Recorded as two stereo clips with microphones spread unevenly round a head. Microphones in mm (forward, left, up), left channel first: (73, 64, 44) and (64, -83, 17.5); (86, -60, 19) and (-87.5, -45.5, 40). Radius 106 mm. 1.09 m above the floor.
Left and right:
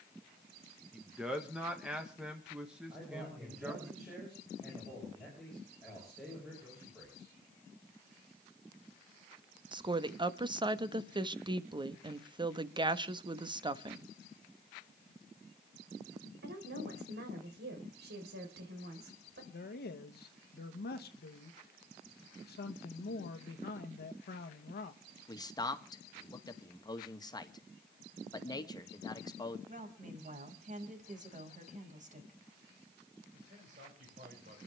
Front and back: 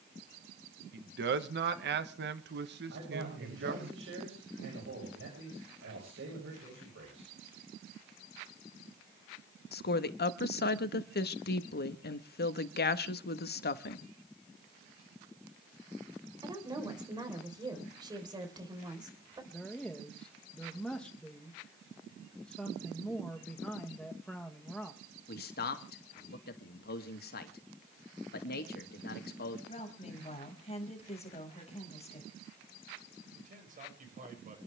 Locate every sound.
0.9 s a man speaking: 175° right, 1.4 m
2.9 s a man speaking: 175° left, 7 m
9.7 s a woman speaking: 35° right, 1.2 m
16.4 s a woman speaking: 120° right, 4 m
19.5 s a man speaking: 80° left, 1.2 m
25.3 s a man speaking: 20° left, 2 m
29.7 s a woman speaking: 60° right, 5.5 m
33.3 s a man speaking: 145° right, 6 m